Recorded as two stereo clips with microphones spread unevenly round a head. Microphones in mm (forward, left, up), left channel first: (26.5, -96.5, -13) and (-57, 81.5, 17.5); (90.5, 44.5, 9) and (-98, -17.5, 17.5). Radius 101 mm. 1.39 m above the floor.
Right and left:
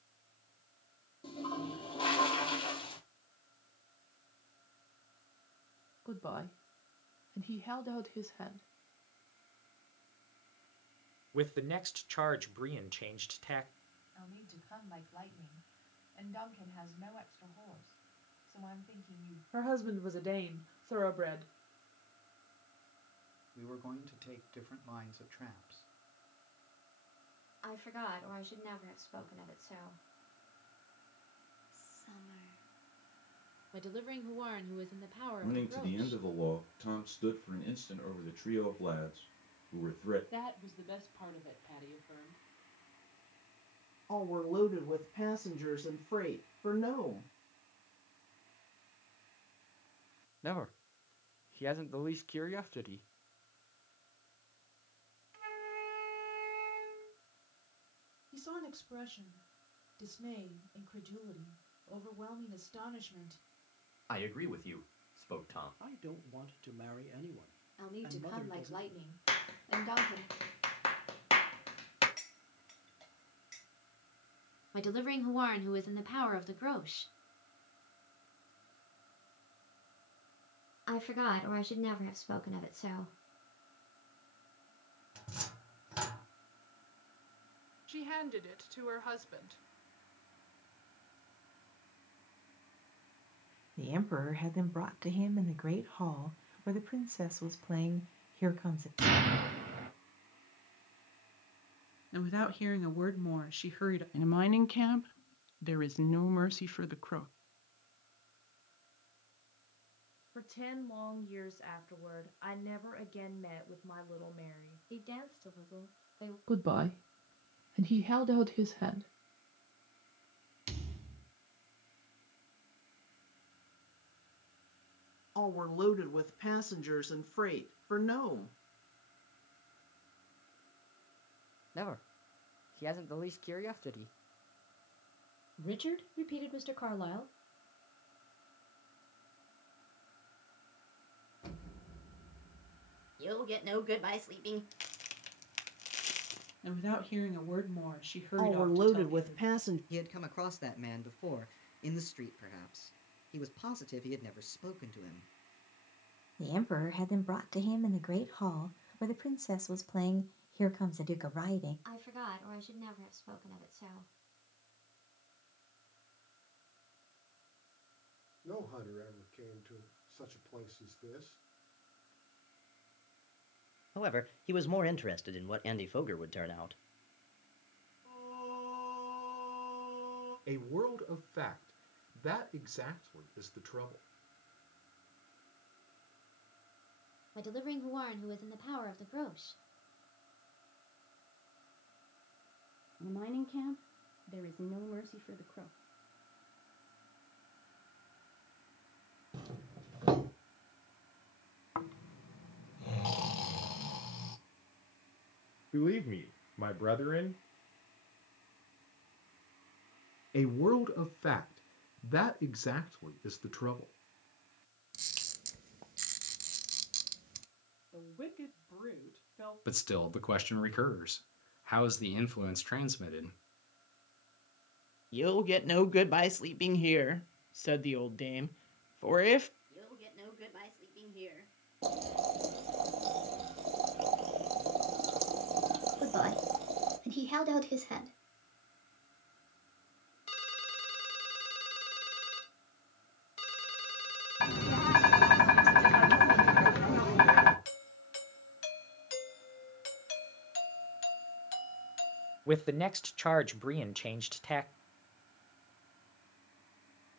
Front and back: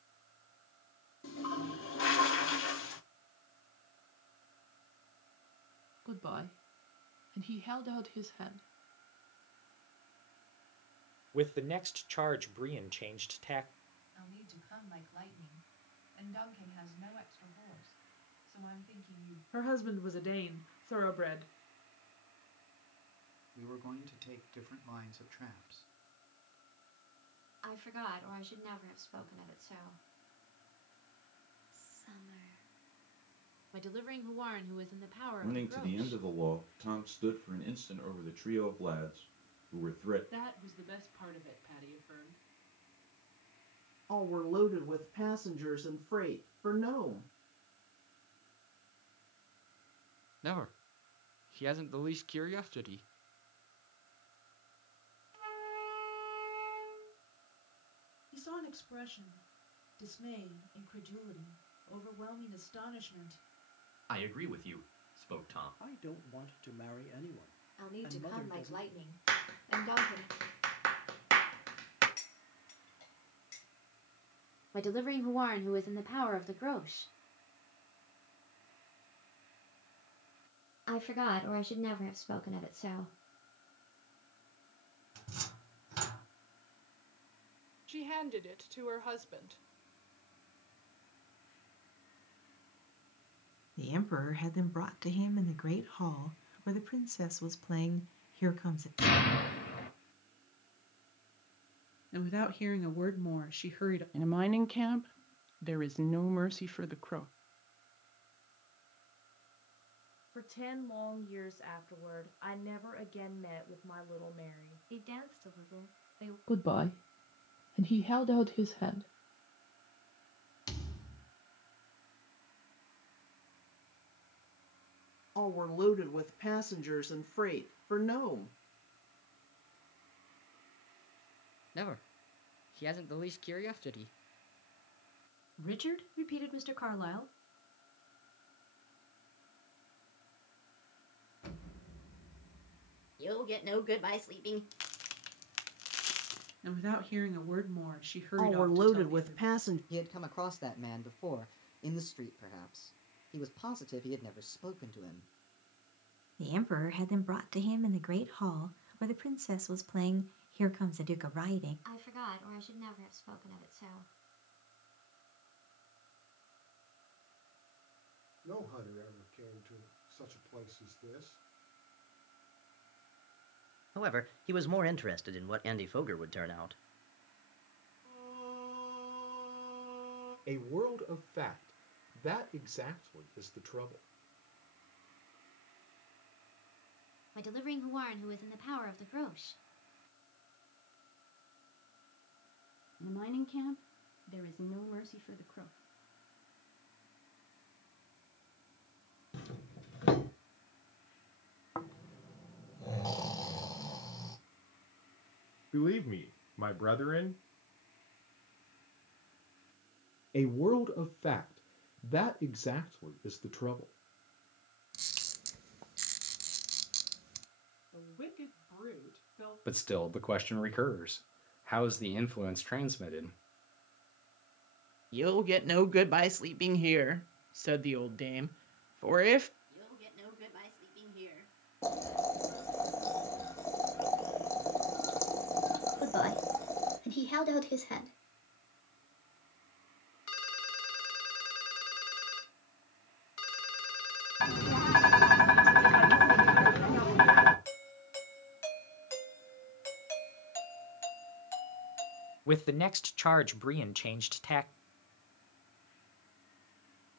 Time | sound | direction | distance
1.2 | a toilet flushing | straight ahead | 0.8 m
6.0 | a woman speaking | 145° right | 1.3 m
11.3 | a man speaking | 140° left | 1.0 m
14.2 | a woman speaking | 140° right | 4 m
19.5 | a woman speaking | 40° left | 1.6 m
23.6 | a man speaking | 165° right | 2.5 m
27.6 | a woman speaking | 140° right | 3.5 m
31.7 | whispering | 125° right | 2.5 m
33.7 | a woman speaking | straight behind | 1.6 m
35.4 | a man speaking | 110° right | 1.5 m
40.3 | a woman speaking | 130° right | 3.5 m
44.1 | a woman speaking | 130° right | 2 m
50.4 | a man speaking | 140° right | 0.6 m
55.3 | a flute | 140° left | 0.7 m
58.3 | a woman speaking | 40° left | 3 m
64.1 | a man speaking | 140° right | 2 m
65.8 | a man speaking | 60° left | 1.4 m
67.8 | a woman speaking | 5° left | 3 m
69.3 | a clap | 130° right | 1.7 m
72.2 | cutlery clinking | 30° left | 1.7 m
74.7 | a woman speaking | 60° right | 1.4 m
80.9 | a woman speaking | 30° right | 1.1 m
85.2 | a cupboard door | 160° right | 3 m
87.9 | a woman speaking | 140° left | 1.1 m
93.8 | a woman speaking | 30° left | 1.0 m
99.0 | an explosion | 65° left | 2 m
102.1 | a woman speaking | 30° right | 0.8 m
104.1 | a woman speaking | 70° right | 0.5 m
110.3 | a woman speaking | 20° right | 1.3 m
114.9 | a woman speaking | 135° right | 1.8 m
116.5 | a woman speaking | 80° left | 0.6 m
120.7 | a thud | 85° left | 1.2 m
125.3 | a woman speaking | 30° right | 1.2 m
131.8 | a man speaking | 5° left | 0.5 m
135.6 | a woman speaking | straight ahead | 1.2 m
141.4 | an explosion | 5° left | 2 m
143.2 | a man speaking | 65° left | 1.9 m
144.7 | a crack | 5° right | 0.6 m
146.6 | a woman speaking | 125° right | 1.9 m
148.4 | a woman speaking | 170° left | 0.6 m
149.9 | a man speaking | 45° right | 0.6 m
156.4 | a woman speaking | 140° right | 1.1 m
161.8 | a woman speaking | 170° right | 2.5 m
168.4 | a man speaking | 155° right | 2.5 m
173.9 | a man speaking | 120° right | 0.6 m
178.1 | singing | 120° right | 2 m
180.5 | a man speaking | 145° left | 1.0 m
187.3 | a woman speaking | 5° left | 0.9 m
193.0 | a woman speaking | 10° left | 0.9 m
199.3 | a doorbell | 40° left | 0.8 m
201.8 | snoring | 55° right | 0.8 m
205.7 | a man speaking | 15° right | 0.6 m
210.3 | a man speaking | 45° right | 0.7 m
214.9 | a camera shutter | 160° left | 0.5 m
217.9 | a woman speaking | 15° left | 3 m
219.7 | a man speaking | 65° right | 1.1 m
225.1 | a man speaking | 115° right | 0.5 m
229.7 | a man speaking | 160° right | 3.5 m
231.8 | boiling | 90° left | 0.9 m
236.0 | a woman speaking | 60° left | 2 m
240.3 | a ringtone | straight ahead | 1.1 m
244.4 | tapping | 20° right | 1.3 m
247.7 | a doorbell | 60° right | 1.7 m
252.5 | a man speaking | 25° left | 0.5 m